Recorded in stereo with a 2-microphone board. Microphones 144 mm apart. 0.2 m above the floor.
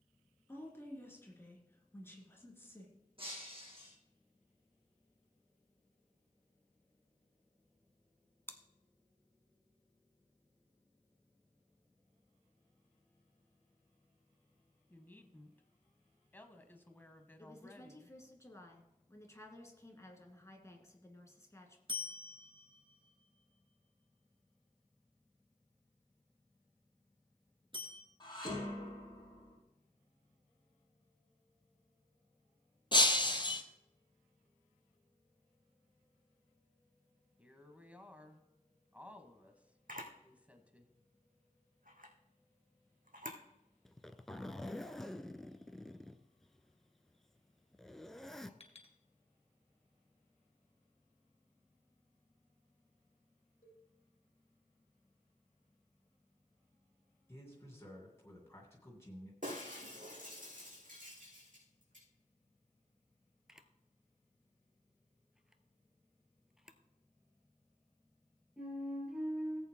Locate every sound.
0.5 s a woman speaking: 15° left (ahead or behind), 3 m
3.2 s breaking glass: 40° right (ahead or behind), 3 m
8.5 s chewing: 15° left (ahead or behind), 1.0 m
14.9 s a woman speaking: 15° left (ahead or behind), 1.0 m
17.4 s a woman speaking: 20° left (ahead or behind), 2 m
21.9 s a bell: 35° right (ahead or behind), 2.5 m
28.2 s dishes clattering: 30° left (ahead or behind), 4.5 m
32.9 s breaking glass: 35° left (ahead or behind), 1.0 m
37.4 s a woman speaking: 10° right (ahead or behind), 1.2 m
39.9 s a camera shutter: 75° right (ahead or behind), 2.0 m
43.9 s a zipper: 5° left (ahead or behind), 0.6 m
48.6 s a clink: 45° left (ahead or behind), 2 m
53.6 s a cowbell: 65° left (ahead or behind), 4 m
57.3 s a man speaking: 20° left (ahead or behind), 2 m
59.4 s breaking glass: 65° right (ahead or behind), 4.5 m
63.5 s a camera shutter: 5° right (ahead or behind), 0.8 m
68.6 s a flute: 5° right (ahead or behind), 4.5 m